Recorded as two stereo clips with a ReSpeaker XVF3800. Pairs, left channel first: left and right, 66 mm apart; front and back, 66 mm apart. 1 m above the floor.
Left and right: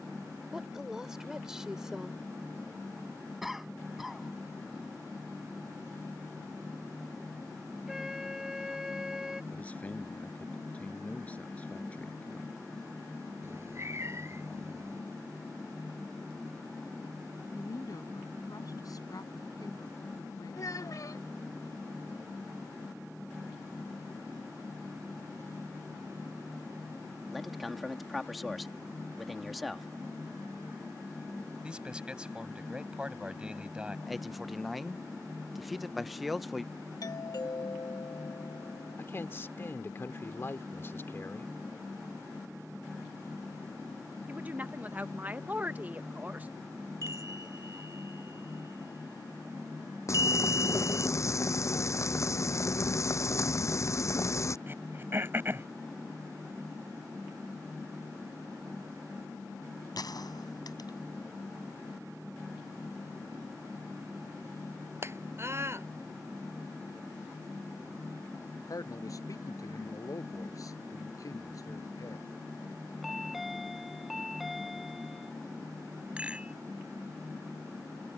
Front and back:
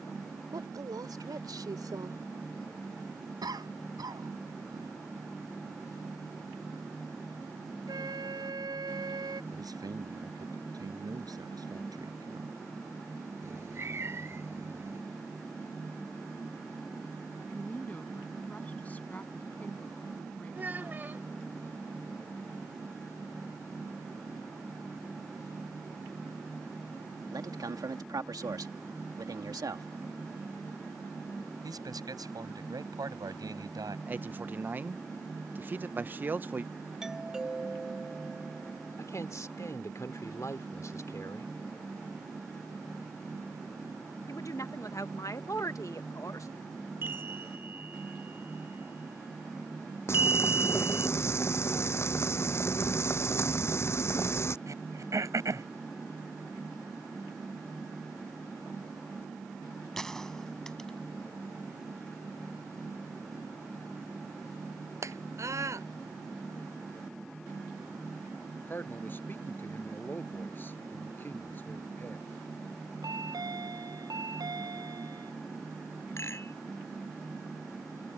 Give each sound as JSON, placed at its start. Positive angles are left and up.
{"t": 0.5, "sound": "a woman speaking", "azimuth_deg": -170}
{"t": 3.4, "sound": "a cough", "azimuth_deg": -175}
{"t": 7.9, "sound": "a flute", "azimuth_deg": -170}
{"t": 9.5, "sound": "a man speaking", "azimuth_deg": 160}
{"t": 13.4, "sound": "a cat meowing", "azimuth_deg": -135}
{"t": 17.6, "sound": "a woman speaking", "azimuth_deg": 65}
{"t": 20.5, "sound": "a child speaking", "azimuth_deg": 120}
{"t": 27.3, "sound": "a man speaking", "azimuth_deg": 180}
{"t": 31.6, "sound": "a man speaking", "azimuth_deg": -165}
{"t": 34.1, "sound": "a man speaking", "azimuth_deg": -175}
{"t": 37.0, "sound": "a doorbell", "azimuth_deg": 100}
{"t": 39.0, "sound": "a man speaking", "azimuth_deg": 40}
{"t": 44.3, "sound": "a woman speaking", "azimuth_deg": -25}
{"t": 47.0, "sound": "a chime", "azimuth_deg": -125}
{"t": 50.1, "sound": "frying", "azimuth_deg": 50}
{"t": 54.7, "sound": "throat clearing", "azimuth_deg": -145}
{"t": 60.0, "sound": "a gunshot", "azimuth_deg": 80}
{"t": 65.0, "sound": "a scream", "azimuth_deg": -140}
{"t": 68.7, "sound": "a man speaking", "azimuth_deg": 60}
{"t": 73.0, "sound": "a chime", "azimuth_deg": -175}
{"t": 76.2, "sound": "a rattle", "azimuth_deg": -20}